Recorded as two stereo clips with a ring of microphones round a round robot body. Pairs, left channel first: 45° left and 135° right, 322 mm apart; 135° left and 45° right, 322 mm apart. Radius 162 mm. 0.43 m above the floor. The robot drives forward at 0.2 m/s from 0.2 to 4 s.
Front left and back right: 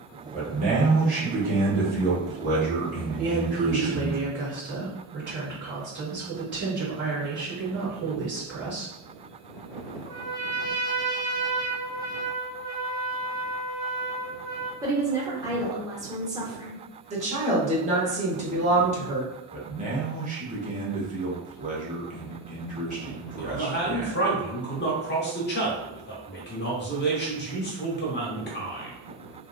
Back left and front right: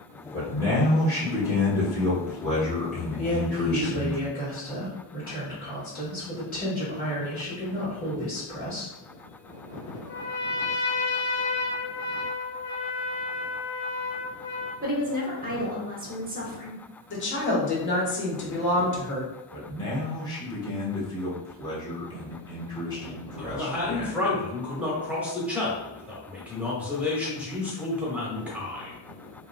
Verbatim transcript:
But now she began to feel pleasure and interest. Lady Augusta, returned Constance with a tinge of irony she could not wholly suppress. But he was never idle unless one suffered. The child did not seem to belong to her. But now she began to feel pleasure and interest in the other hand, Franklin could not cross the channel without making observations useful to mankind.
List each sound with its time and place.
0.3 s a man speaking: 100° right, 1.5 m; by 4.2 s 145° right, 1.7 m
3.2 s a woman speaking: 175° right, 1.7 m
10.1 s a trumpet: 150° left, 1.3 m
14.8 s a woman speaking: 70° right, 0.9 m
17.1 s a woman speaking: 165° left, 1.1 m
19.5 s a man speaking: 165° right, 1.0 m
23.4 s a man speaking: 35° left, 0.8 m